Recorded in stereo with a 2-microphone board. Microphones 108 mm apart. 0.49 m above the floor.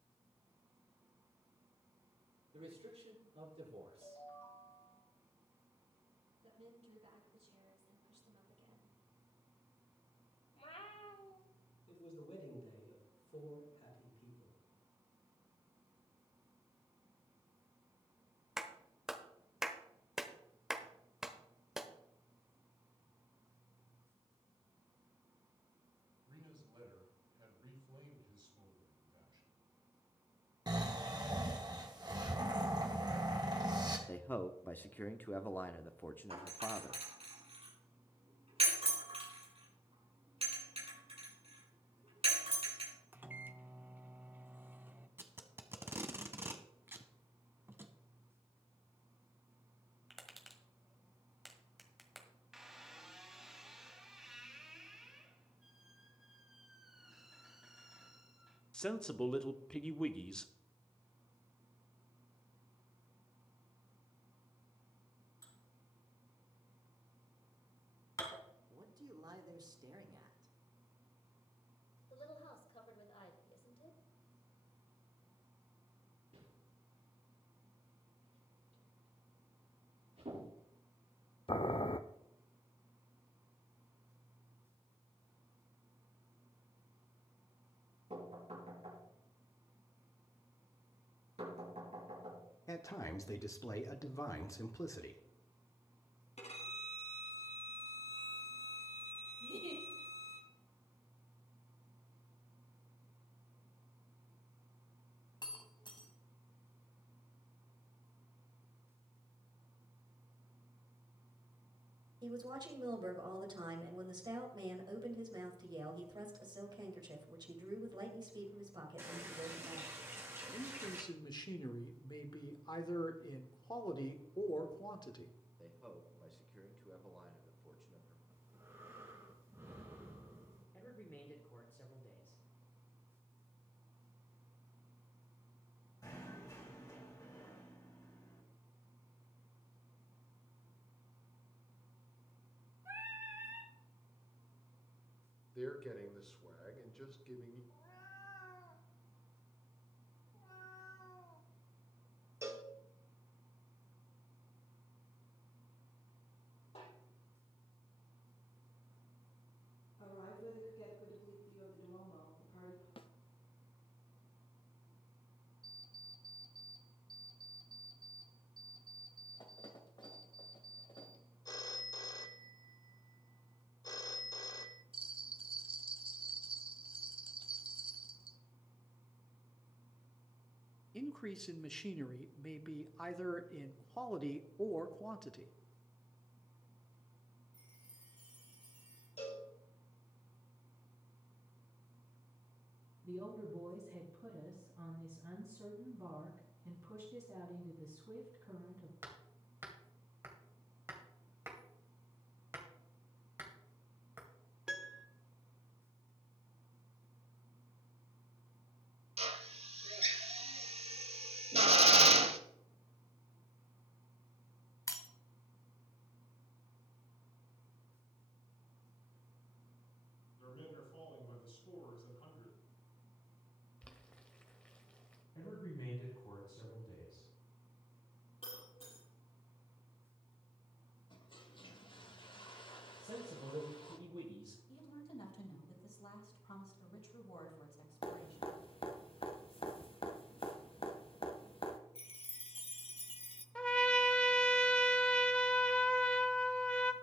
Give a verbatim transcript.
The restriction of divorce. The men drew back the chairs and pushed them up again. It was the wedding day of four happy people. Rita's letter had reflamed his smoldering passion. They hoped, by securing to Evelina the fortune of her father. Sensible little piggy wiggies. What do you lie there staring at? The little house covered with ivy, isn't it? At times, they display a divine simplicity. He was watching Milburgh all the time, and when the stout man opened his mouth to yell, he thrust a silk handkerchief, which he drew with lightning speed from his pocket, into the boy's mouth. Increase in machinery may be either in quality or quantity. They hope, by securing to Evelina the fortune of her. Edward remained at court several days. They're getting the swag and just giving you... Arrived with a get good view of the Duomo, the party. Increase in machinery may be either in quality or quantity. The older boys had put us on this uncertain bark and pushed us out into the swift current of... Their men are falling by the scores and hundreds. Edward remained at court several days. Sensible little piggy wiggies. He had learned enough to know that this last promised a rich reward for its exploration.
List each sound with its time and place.
2.5 s a man speaking: 80° right, 7 m
4.0 s a ringtone: 80° left, 5 m
6.4 s a woman speaking: 80° right, 6.5 m
10.6 s a cat meowing: 60° left (ahead or behind), 1.4 m
11.9 s a man speaking: 80° left, 6 m
18.6 s a clap: 5° right (ahead or behind), 1.1 m
26.3 s a man speaking: 45° right (ahead or behind), 3 m
30.7 s snoring: 40° right (ahead or behind), 1.5 m
34.1 s a man speaking: 20° left (ahead or behind), 0.6 m
36.3 s a doorbell: 65° right (ahead or behind), 6.5 m
43.1 s a microwave: 15° right (ahead or behind), 0.6 m
45.2 s tape being pulled: 20° right (ahead or behind), 1.0 m
50.1 s tapping: centre (ahead or behind), 1.6 m
52.5 s a squeak: 5° right (ahead or behind), 2 m
58.7 s a man speaking: 5° left (ahead or behind), 0.7 m
65.4 s dishes clattering: 30° left (ahead or behind), 2.5 m
68.7 s a man speaking: 35° right (ahead or behind), 1.5 m
72.1 s a woman speaking: 60° left (ahead or behind), 2.5 m
76.3 s a whoosh: 75° right (ahead or behind), 6.5 m
81.5 s boiling: 55° left (ahead or behind), 0.6 m
88.1 s knocking: 75° right (ahead or behind), 5.5 m
92.7 s a man speaking: 30° left (ahead or behind), 0.9 m
96.4 s a violin: 85° left, 2.5 m
99.4 s a giggle: 80° right, 6.5 m
105.4 s breaking glass: 45° left (ahead or behind), 1.7 m
112.2 s a woman speaking: 40° right (ahead or behind), 2.5 m
119.0 s a running tap: 25° right (ahead or behind), 2.5 m
120.5 s a man speaking: 40° left (ahead or behind), 1.2 m
125.6 s a man speaking: centre (ahead or behind), 1.9 m
128.3 s breathing: 30° right (ahead or behind), 4 m
130.7 s a man speaking: 20° left (ahead or behind), 1.7 m
136.0 s knocking: 35° left (ahead or behind), 2.5 m
142.8 s singing: 25° right (ahead or behind), 1.6 m
145.6 s a man speaking: 5° left (ahead or behind), 1.7 m
147.7 s a cat meowing: 30° left (ahead or behind), 1.2 m
152.4 s a cowbell: 25° right (ahead or behind), 1.0 m
156.8 s a snare drum: 85° left, 6.5 m
160.0 s a woman speaking: 65° left (ahead or behind), 5.5 m
163.0 s a snare drum: 55° left (ahead or behind), 0.6 m
165.6 s an alarm clock: 45° left (ahead or behind), 1.5 m
171.4 s a phone ringing: 35° left (ahead or behind), 0.6 m
174.9 s a bell: 55° right (ahead or behind), 0.8 m
180.9 s a man speaking: 5° left (ahead or behind), 0.8 m
187.5 s a chime: 40° right (ahead or behind), 3 m
189.2 s a cowbell: 65° left (ahead or behind), 2 m
193.0 s a woman speaking: 30° right (ahead or behind), 3.5 m
199.0 s hammering: 20° right (ahead or behind), 2.5 m
204.7 s a piano: 5° right (ahead or behind), 1.1 m
209.2 s a drill: 70° right (ahead or behind), 0.7 m
214.9 s breaking glass: 30° left (ahead or behind), 1.0 m
220.4 s a man speaking: 65° left (ahead or behind), 5.5 m
223.8 s boiling: 10° left (ahead or behind), 1.4 m
225.3 s a man speaking: 45° left (ahead or behind), 3.5 m
228.4 s breaking glass: 65° left (ahead or behind), 7.5 m
231.1 s a toilet flushing: 50° left (ahead or behind), 1.1 m
233.0 s a man speaking: 65° right (ahead or behind), 4 m
234.7 s a woman speaking: 60° left (ahead or behind), 3.5 m
238.0 s dripping: 60° left (ahead or behind), 1.1 m
241.9 s a chime: 65° left (ahead or behind), 0.6 m
243.6 s a trumpet: 10° left (ahead or behind), 0.8 m